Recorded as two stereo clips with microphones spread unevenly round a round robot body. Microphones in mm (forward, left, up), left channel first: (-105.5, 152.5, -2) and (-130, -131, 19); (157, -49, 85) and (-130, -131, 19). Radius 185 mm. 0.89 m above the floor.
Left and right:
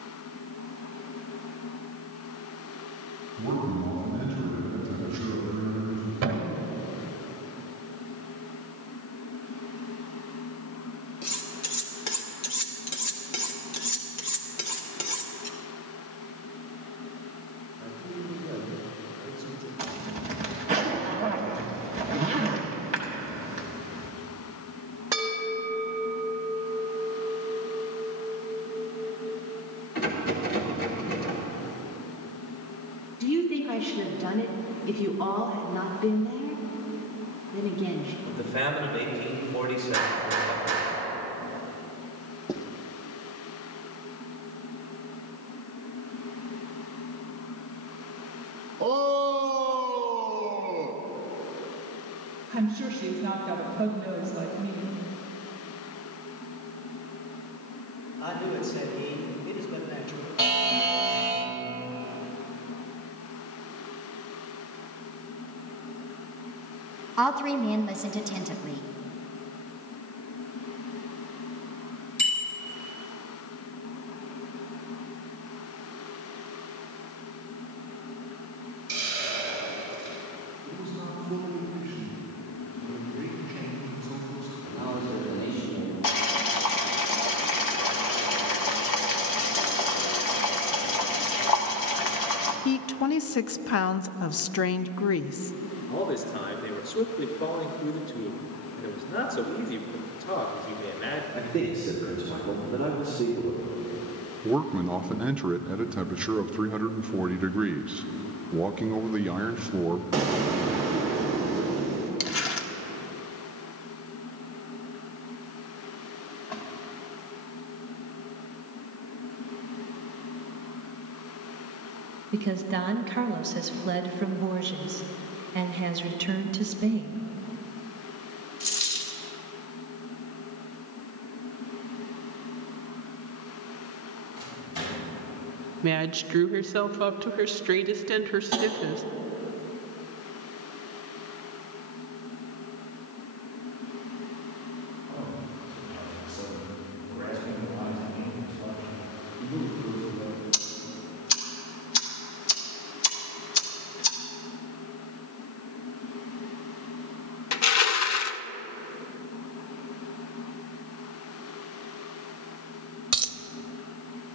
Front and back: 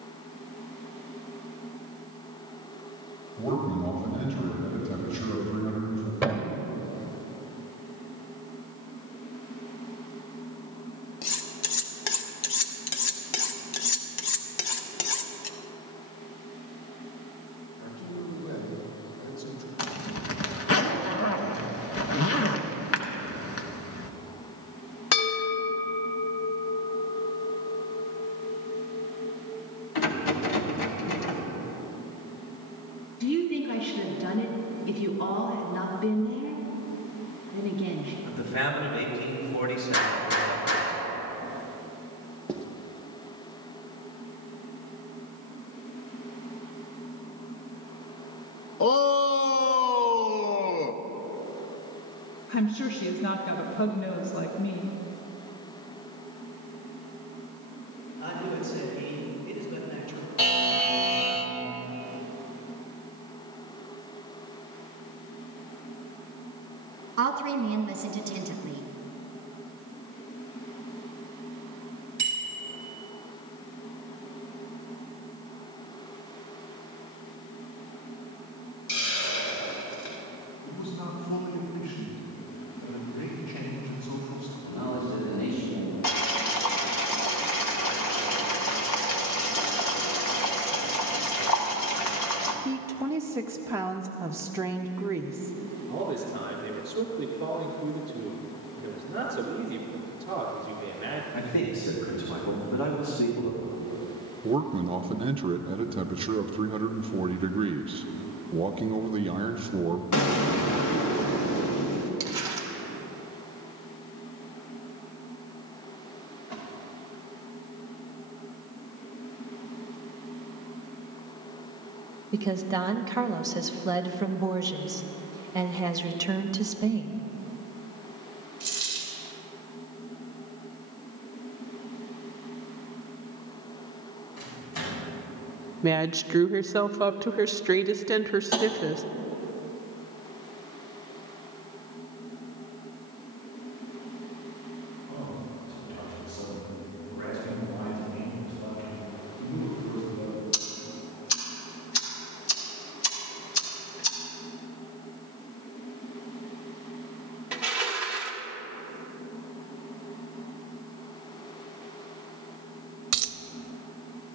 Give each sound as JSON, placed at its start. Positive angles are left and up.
{"t": 3.4, "sound": "a man speaking", "azimuth_deg": -55, "distance_m": 5.0}
{"t": 6.2, "sound": "a thud", "azimuth_deg": -65, "distance_m": 1.9}
{"t": 11.2, "sound": "cutlery clinking", "azimuth_deg": 35, "distance_m": 0.8}
{"t": 17.8, "sound": "a man speaking", "azimuth_deg": -10, "distance_m": 4.5}
{"t": 19.8, "sound": "a zipper", "azimuth_deg": -25, "distance_m": 1.0}
{"t": 25.1, "sound": "a bell", "azimuth_deg": -15, "distance_m": 1.1}
{"t": 29.9, "sound": "a rattle", "azimuth_deg": 15, "distance_m": 1.2}
{"t": 33.2, "sound": "a woman speaking", "azimuth_deg": 75, "distance_m": 1.3}
{"t": 38.2, "sound": "a man speaking", "azimuth_deg": 35, "distance_m": 3.5}
{"t": 39.9, "sound": "a gunshot", "azimuth_deg": -25, "distance_m": 2.5}
{"t": 42.5, "sound": "writing", "azimuth_deg": 130, "distance_m": 0.7}
{"t": 48.8, "sound": "a shout", "azimuth_deg": -35, "distance_m": 0.6}
{"t": 52.5, "sound": "a woman speaking", "azimuth_deg": -40, "distance_m": 1.0}
{"t": 58.2, "sound": "a man speaking", "azimuth_deg": 85, "distance_m": 4.0}
{"t": 60.4, "sound": "a buzzer", "azimuth_deg": 45, "distance_m": 1.5}
{"t": 67.2, "sound": "a woman speaking", "azimuth_deg": 160, "distance_m": 1.1}
{"t": 72.2, "sound": "a bicycle bell", "azimuth_deg": 100, "distance_m": 6.0}
{"t": 78.9, "sound": "a hiss", "azimuth_deg": -15, "distance_m": 4.5}
{"t": 80.6, "sound": "a man speaking", "azimuth_deg": -15, "distance_m": 1.7}
{"t": 84.6, "sound": "a man speaking", "azimuth_deg": 45, "distance_m": 3.0}
{"t": 86.0, "sound": "boiling", "azimuth_deg": 55, "distance_m": 0.8}
{"t": 92.7, "sound": "a woman speaking", "azimuth_deg": 120, "distance_m": 0.5}
{"t": 95.9, "sound": "a man speaking", "azimuth_deg": 130, "distance_m": 2.5}
{"t": 101.3, "sound": "a man speaking", "azimuth_deg": 20, "distance_m": 1.7}
{"t": 104.4, "sound": "a man speaking", "azimuth_deg": 175, "distance_m": 0.6}
{"t": 110.1, "sound": "an explosion", "azimuth_deg": -15, "distance_m": 1.8}
{"t": 112.2, "sound": "crumpling", "azimuth_deg": 125, "distance_m": 1.0}
{"t": 116.5, "sound": "a splash", "azimuth_deg": 80, "distance_m": 2.5}
{"t": 122.3, "sound": "a woman speaking", "azimuth_deg": -115, "distance_m": 1.0}
{"t": 128.6, "sound": "a dropped coin", "azimuth_deg": 110, "distance_m": 1.6}
{"t": 134.4, "sound": "a microwave", "azimuth_deg": 45, "distance_m": 5.0}
{"t": 135.8, "sound": "a woman speaking", "azimuth_deg": -100, "distance_m": 0.5}
{"t": 138.5, "sound": "tapping", "azimuth_deg": -65, "distance_m": 2.5}
{"t": 145.1, "sound": "a man speaking", "azimuth_deg": 50, "distance_m": 4.5}
{"t": 150.5, "sound": "ticking", "azimuth_deg": 55, "distance_m": 0.8}
{"t": 157.5, "sound": "crushing", "azimuth_deg": 115, "distance_m": 0.5}
{"t": 163.1, "sound": "a dropped coin", "azimuth_deg": -170, "distance_m": 0.6}